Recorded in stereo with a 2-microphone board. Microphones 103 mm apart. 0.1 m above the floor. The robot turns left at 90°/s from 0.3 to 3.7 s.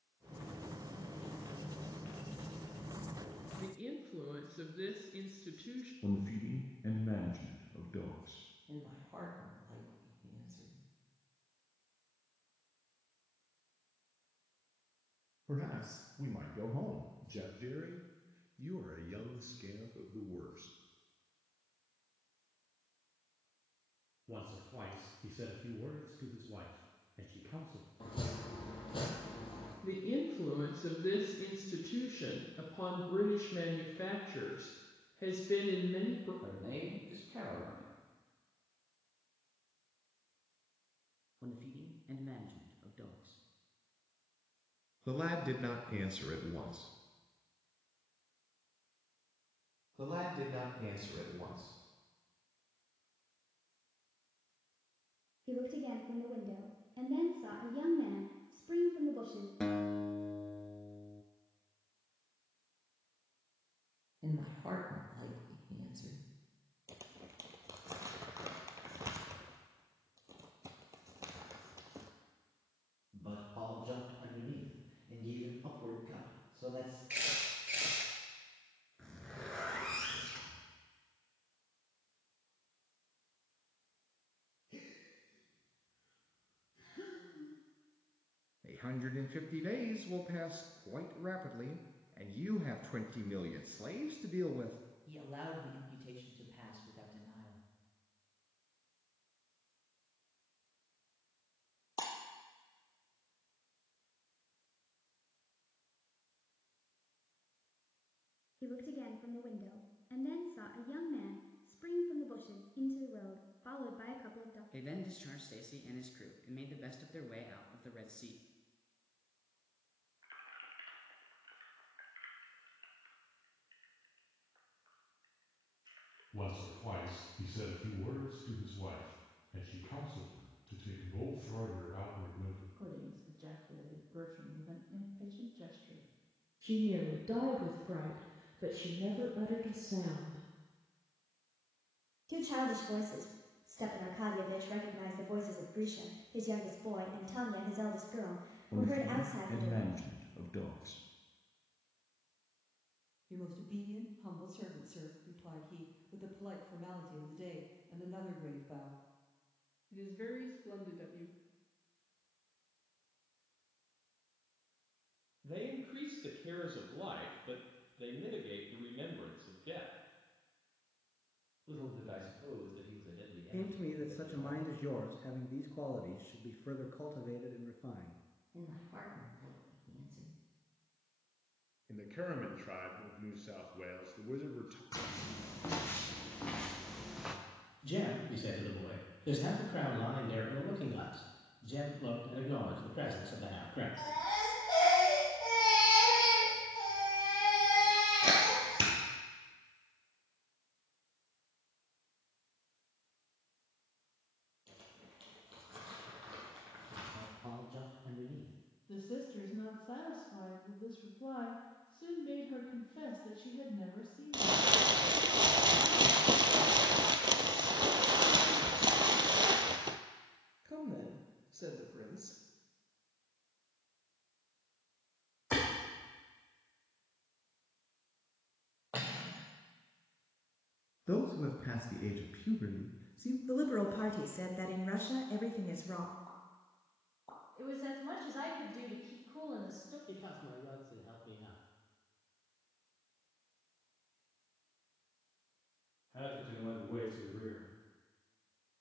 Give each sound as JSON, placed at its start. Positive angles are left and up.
{"t": 3.6, "sound": "a woman speaking", "side_deg": -20, "distance_m": 1.6}
{"t": 6.0, "sound": "a man speaking", "side_deg": 35, "distance_m": 1.4}
{"t": 8.7, "sound": "a woman speaking", "side_deg": -30, "distance_m": 3.0}
{"t": 15.5, "sound": "a man speaking", "side_deg": -30, "distance_m": 2.0}
{"t": 17.6, "sound": "a man speaking", "side_deg": -25, "distance_m": 1.4}
{"t": 24.3, "sound": "a man speaking", "side_deg": -30, "distance_m": 1.5}
{"t": 28.0, "sound": "chopping", "side_deg": 60, "distance_m": 1.9}
{"t": 29.8, "sound": "a woman speaking", "side_deg": 30, "distance_m": 1.7}
{"t": 36.4, "sound": "a man speaking", "side_deg": -30, "distance_m": 3.0}
{"t": 41.4, "sound": "a man speaking", "side_deg": -20, "distance_m": 1.3}
{"t": 45.1, "sound": "a man speaking", "side_deg": -10, "distance_m": 1.1}
{"t": 50.0, "sound": "a man speaking", "side_deg": -70, "distance_m": 4.0}
{"t": 55.5, "sound": "a woman speaking", "side_deg": -55, "distance_m": 2.0}
{"t": 59.6, "sound": "a guitar", "side_deg": 5, "distance_m": 0.9}
{"t": 64.2, "sound": "a woman speaking", "side_deg": -45, "distance_m": 1.9}
{"t": 66.9, "sound": "crumpling", "side_deg": -35, "distance_m": 0.9}
{"t": 73.1, "sound": "a man speaking", "side_deg": -65, "distance_m": 4.5}
{"t": 77.1, "sound": "a camera shutter", "side_deg": -20, "distance_m": 2.0}
{"t": 79.0, "sound": "a zipper", "side_deg": 5, "distance_m": 1.8}
{"t": 84.7, "sound": "a gasp", "side_deg": 55, "distance_m": 2.0}
{"t": 88.6, "sound": "a man speaking", "side_deg": -15, "distance_m": 1.1}
{"t": 95.1, "sound": "a man speaking", "side_deg": -20, "distance_m": 2.5}
{"t": 102.0, "sound": "breaking glass", "side_deg": 40, "distance_m": 1.4}
{"t": 108.6, "sound": "a woman speaking", "side_deg": 20, "distance_m": 1.2}
{"t": 114.7, "sound": "a man speaking", "side_deg": 10, "distance_m": 1.3}
{"t": 120.2, "sound": "keys jangling", "side_deg": -45, "distance_m": 1.3}
{"t": 126.3, "sound": "a man speaking", "side_deg": 70, "distance_m": 4.0}
{"t": 132.8, "sound": "a woman speaking", "side_deg": -45, "distance_m": 3.5}
{"t": 136.6, "sound": "a woman speaking", "side_deg": -35, "distance_m": 1.6}
{"t": 142.3, "sound": "a woman speaking", "side_deg": -40, "distance_m": 2.5}
{"t": 148.7, "sound": "a man speaking", "side_deg": 35, "distance_m": 1.6}
{"t": 153.3, "sound": "a woman speaking", "side_deg": -10, "distance_m": 3.0}
{"t": 159.9, "sound": "a woman speaking", "side_deg": 20, "distance_m": 2.0}
{"t": 165.4, "sound": "a man speaking", "side_deg": -60, "distance_m": 2.0}
{"t": 171.7, "sound": "a man speaking", "side_deg": -55, "distance_m": 3.0}
{"t": 173.5, "sound": "a man speaking", "side_deg": 25, "distance_m": 1.2}
{"t": 178.5, "sound": "a woman speaking", "side_deg": -25, "distance_m": 2.0}
{"t": 181.9, "sound": "a man speaking", "side_deg": -5, "distance_m": 1.6}
{"t": 184.9, "sound": "footsteps", "side_deg": 35, "distance_m": 2.5}
{"t": 187.8, "sound": "a man speaking", "side_deg": 65, "distance_m": 3.5}
{"t": 194.0, "sound": "a baby crying", "side_deg": 45, "distance_m": 3.5}
{"t": 198.3, "sound": "a clap", "side_deg": -55, "distance_m": 2.0}
{"t": 204.7, "sound": "crumpling", "side_deg": -65, "distance_m": 4.0}
{"t": 207.0, "sound": "a man speaking", "side_deg": -70, "distance_m": 5.0}
{"t": 208.9, "sound": "a woman speaking", "side_deg": 60, "distance_m": 2.5}
{"t": 214.3, "sound": "crumpling", "side_deg": -55, "distance_m": 0.5}
{"t": 220.7, "sound": "a woman speaking", "side_deg": -40, "distance_m": 1.7}
{"t": 225.5, "sound": "a clap", "side_deg": 20, "distance_m": 4.5}
{"t": 228.9, "sound": "cutlery clinking", "side_deg": -20, "distance_m": 2.0}
{"t": 231.1, "sound": "a man speaking", "side_deg": 20, "distance_m": 1.5}
{"t": 233.5, "sound": "a woman speaking", "side_deg": 25, "distance_m": 1.3}
{"t": 236.3, "sound": "a pop", "side_deg": 50, "distance_m": 3.0}
{"t": 237.6, "sound": "a woman speaking", "side_deg": -35, "distance_m": 4.0}
{"t": 240.1, "sound": "a man speaking", "side_deg": 40, "distance_m": 2.5}
{"t": 246.1, "sound": "a man speaking", "side_deg": 50, "distance_m": 5.0}